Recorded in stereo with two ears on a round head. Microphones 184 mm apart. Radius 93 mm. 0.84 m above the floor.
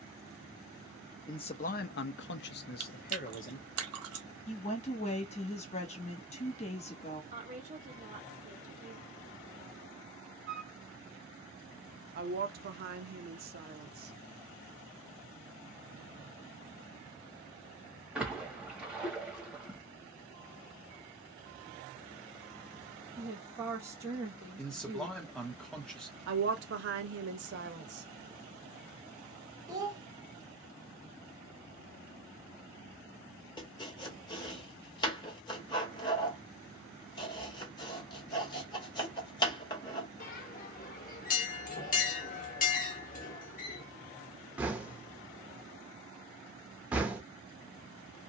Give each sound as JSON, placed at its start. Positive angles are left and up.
{"t": 1.3, "sound": "a man speaking", "side_deg": 20, "distance_m": 0.6}
{"t": 2.8, "sound": "chewing", "side_deg": -85, "distance_m": 1.3}
{"t": 4.5, "sound": "a woman speaking", "side_deg": 30, "distance_m": 1.3}
{"t": 7.3, "sound": "a woman speaking", "side_deg": -35, "distance_m": 1.5}
{"t": 10.5, "sound": "a flute", "side_deg": -10, "distance_m": 1.7}
{"t": 12.2, "sound": "a woman speaking", "side_deg": -50, "distance_m": 0.7}
{"t": 18.1, "sound": "a splash", "side_deg": -5, "distance_m": 1.3}
{"t": 23.2, "sound": "a woman speaking", "side_deg": -15, "distance_m": 1.1}
{"t": 24.6, "sound": "a man speaking", "side_deg": 5, "distance_m": 1.4}
{"t": 26.3, "sound": "a woman speaking", "side_deg": -55, "distance_m": 0.9}
{"t": 29.7, "sound": "a child speaking", "side_deg": -20, "distance_m": 0.8}
{"t": 33.6, "sound": "chopping", "side_deg": 20, "distance_m": 1.0}
{"t": 40.2, "sound": "a bell", "side_deg": 40, "distance_m": 0.8}
{"t": 44.6, "sound": "knocking", "side_deg": -5, "distance_m": 0.6}